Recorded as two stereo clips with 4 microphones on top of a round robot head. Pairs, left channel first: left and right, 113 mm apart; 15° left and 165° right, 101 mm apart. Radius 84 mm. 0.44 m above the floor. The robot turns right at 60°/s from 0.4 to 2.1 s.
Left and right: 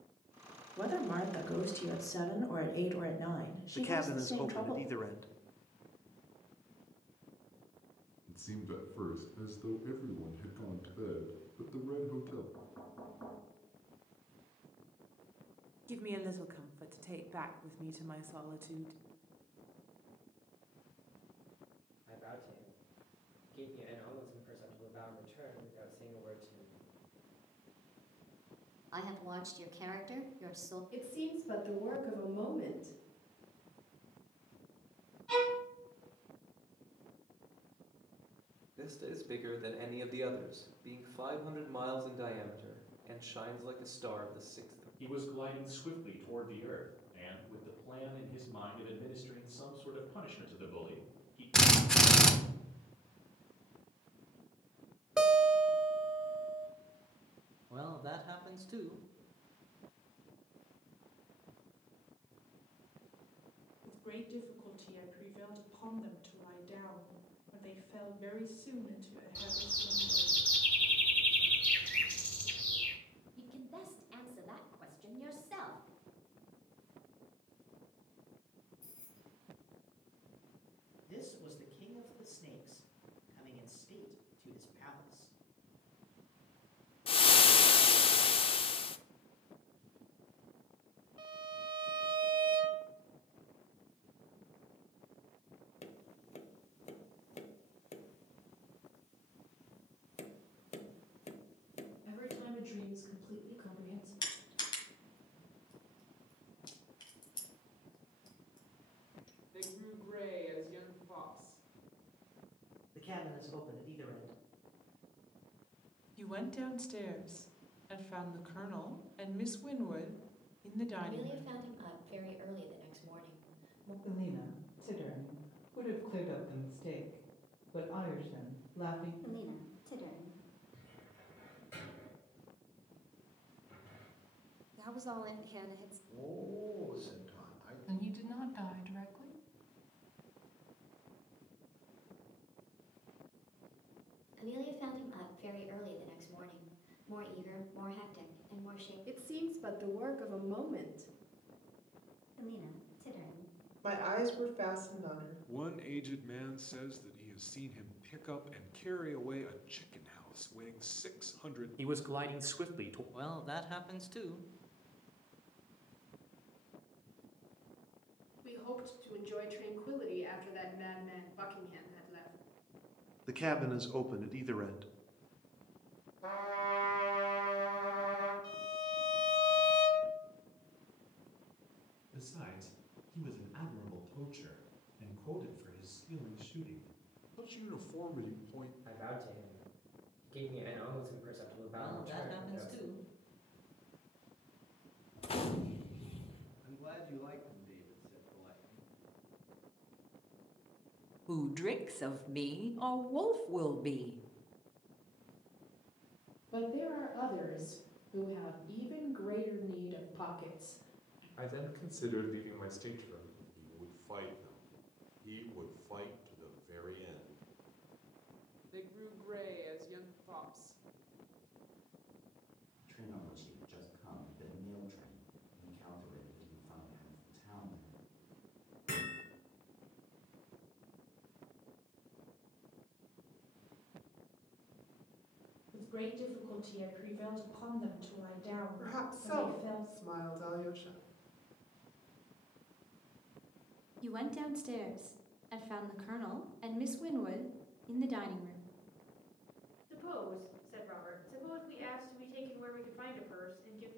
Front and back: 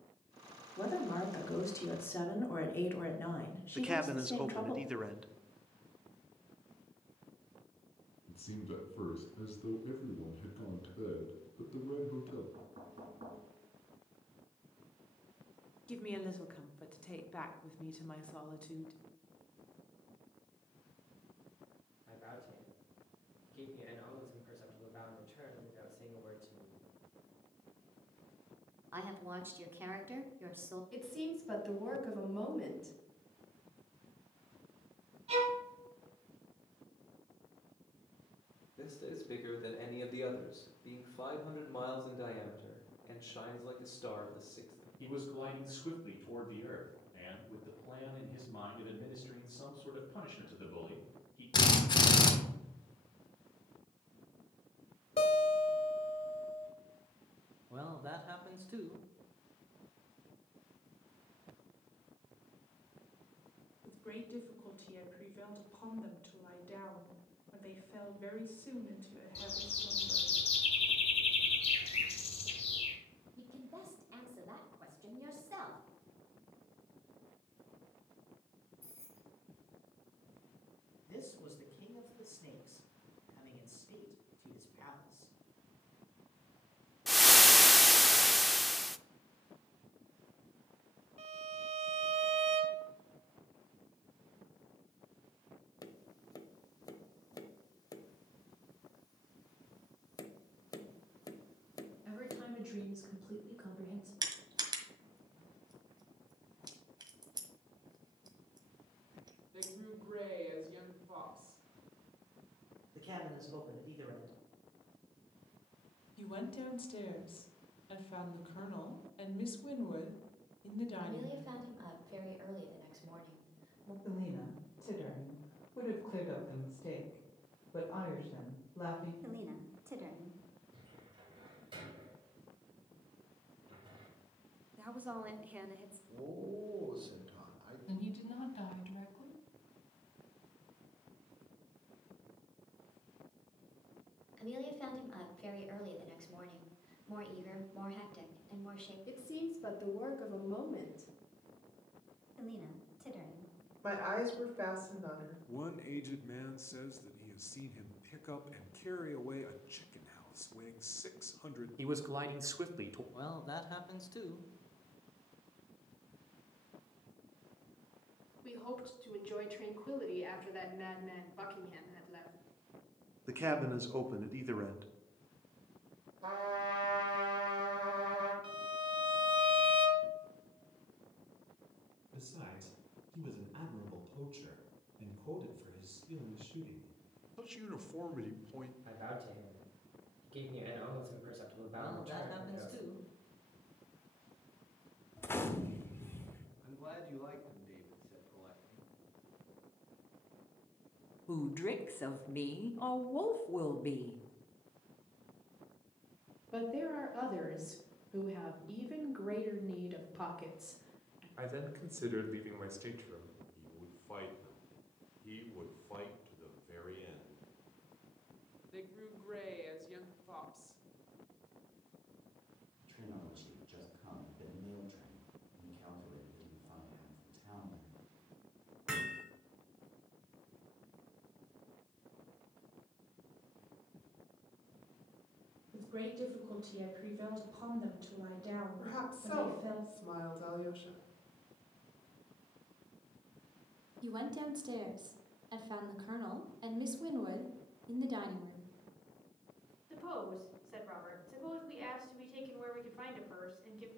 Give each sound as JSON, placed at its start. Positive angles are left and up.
{"t": 0.8, "sound": "a woman speaking", "azimuth_deg": -20, "distance_m": 1.3}
{"t": 3.8, "sound": "a man speaking", "azimuth_deg": 120, "distance_m": 0.7}
{"t": 8.3, "sound": "a man speaking", "azimuth_deg": 25, "distance_m": 3.0}
{"t": 12.5, "sound": "knocking", "azimuth_deg": 170, "distance_m": 4.0}
{"t": 15.9, "sound": "a woman speaking", "azimuth_deg": -50, "distance_m": 0.9}
{"t": 22.1, "sound": "a man speaking", "azimuth_deg": 75, "distance_m": 4.5}
{"t": 28.9, "sound": "a woman speaking", "azimuth_deg": -120, "distance_m": 1.3}
{"t": 30.9, "sound": "a woman speaking", "azimuth_deg": 100, "distance_m": 4.0}
{"t": 35.3, "sound": "a violin", "azimuth_deg": 175, "distance_m": 1.9}
{"t": 38.8, "sound": "a man speaking", "azimuth_deg": -35, "distance_m": 1.1}
{"t": 45.0, "sound": "a man speaking", "azimuth_deg": 60, "distance_m": 2.5}
{"t": 51.5, "sound": "a drill", "azimuth_deg": 5, "distance_m": 1.4}
{"t": 55.2, "sound": "a guitar", "azimuth_deg": -5, "distance_m": 1.5}
{"t": 57.7, "sound": "a man speaking", "azimuth_deg": -115, "distance_m": 0.8}
{"t": 63.9, "sound": "a woman speaking", "azimuth_deg": 80, "distance_m": 2.0}
{"t": 69.3, "sound": "a bird", "azimuth_deg": 10, "distance_m": 1.9}
{"t": 73.4, "sound": "a woman speaking", "azimuth_deg": -175, "distance_m": 1.4}
{"t": 78.8, "sound": "keys jangling", "azimuth_deg": 85, "distance_m": 4.5}
{"t": 81.1, "sound": "a man speaking", "azimuth_deg": 75, "distance_m": 3.5}
{"t": 87.1, "sound": "frying", "azimuth_deg": 100, "distance_m": 0.5}
{"t": 91.2, "sound": "a violin", "azimuth_deg": -145, "distance_m": 0.8}
{"t": 95.8, "sound": "tapping", "azimuth_deg": 65, "distance_m": 0.8}
{"t": 102.0, "sound": "a woman speaking", "azimuth_deg": 110, "distance_m": 2.5}
{"t": 104.2, "sound": "crushing", "azimuth_deg": 145, "distance_m": 1.7}
{"t": 109.5, "sound": "a woman speaking", "azimuth_deg": 170, "distance_m": 4.0}
{"t": 113.0, "sound": "a man speaking", "azimuth_deg": 160, "distance_m": 1.8}
{"t": 116.2, "sound": "a woman speaking", "azimuth_deg": 5, "distance_m": 1.5}
{"t": 121.0, "sound": "a woman speaking", "azimuth_deg": -110, "distance_m": 2.0}
{"t": 124.0, "sound": "a woman speaking", "azimuth_deg": 65, "distance_m": 2.0}
{"t": 129.2, "sound": "a woman speaking", "azimuth_deg": 135, "distance_m": 1.1}
{"t": 130.7, "sound": "a cupboard door", "azimuth_deg": 160, "distance_m": 3.0}
{"t": 134.8, "sound": "a woman speaking", "azimuth_deg": -105, "distance_m": 0.9}
{"t": 136.1, "sound": "a man speaking", "azimuth_deg": 170, "distance_m": 2.0}
{"t": 137.9, "sound": "a woman speaking", "azimuth_deg": 20, "distance_m": 2.5}
{"t": 144.4, "sound": "a woman speaking", "azimuth_deg": 95, "distance_m": 3.0}
{"t": 149.1, "sound": "a woman speaking", "azimuth_deg": -25, "distance_m": 1.4}
{"t": 152.4, "sound": "a woman speaking", "azimuth_deg": 110, "distance_m": 3.0}
{"t": 153.8, "sound": "a woman speaking", "azimuth_deg": -100, "distance_m": 2.0}
{"t": 155.5, "sound": "a man speaking", "azimuth_deg": 20, "distance_m": 0.8}
{"t": 161.8, "sound": "a man speaking", "azimuth_deg": -140, "distance_m": 0.8}
{"t": 163.1, "sound": "a man speaking", "azimuth_deg": 5, "distance_m": 0.9}
{"t": 168.4, "sound": "a woman speaking", "azimuth_deg": 90, "distance_m": 3.5}
{"t": 173.3, "sound": "a man speaking", "azimuth_deg": -165, "distance_m": 0.7}
{"t": 176.2, "sound": "a trumpet", "azimuth_deg": 150, "distance_m": 3.5}
{"t": 178.4, "sound": "a violin", "azimuth_deg": 150, "distance_m": 1.4}
{"t": 182.1, "sound": "a man speaking", "azimuth_deg": 175, "distance_m": 3.5}
{"t": 187.4, "sound": "a man speaking", "azimuth_deg": 110, "distance_m": 1.2}
{"t": 188.8, "sound": "a man speaking", "azimuth_deg": -170, "distance_m": 2.0}
{"t": 191.8, "sound": "a man speaking", "azimuth_deg": 75, "distance_m": 4.5}
{"t": 195.2, "sound": "a gunshot", "azimuth_deg": 75, "distance_m": 0.8}
{"t": 196.6, "sound": "a man speaking", "azimuth_deg": 90, "distance_m": 3.5}
{"t": 201.3, "sound": "a woman speaking", "azimuth_deg": 5, "distance_m": 0.8}
{"t": 206.5, "sound": "a woman speaking", "azimuth_deg": 110, "distance_m": 1.4}
{"t": 211.4, "sound": "a man speaking", "azimuth_deg": 140, "distance_m": 1.9}
{"t": 213.6, "sound": "a man speaking", "azimuth_deg": -50, "distance_m": 1.7}
{"t": 218.7, "sound": "a woman speaking", "azimuth_deg": -75, "distance_m": 1.2}
{"t": 222.8, "sound": "a man speaking", "azimuth_deg": 160, "distance_m": 3.5}
{"t": 228.9, "sound": "hammering", "azimuth_deg": 110, "distance_m": 4.0}
{"t": 235.7, "sound": "a woman speaking", "azimuth_deg": 145, "distance_m": 2.5}
{"t": 238.8, "sound": "a woman speaking", "azimuth_deg": 35, "distance_m": 3.0}
{"t": 244.0, "sound": "a woman speaking", "azimuth_deg": -170, "distance_m": 1.3}
{"t": 249.9, "sound": "a woman speaking", "azimuth_deg": 110, "distance_m": 4.0}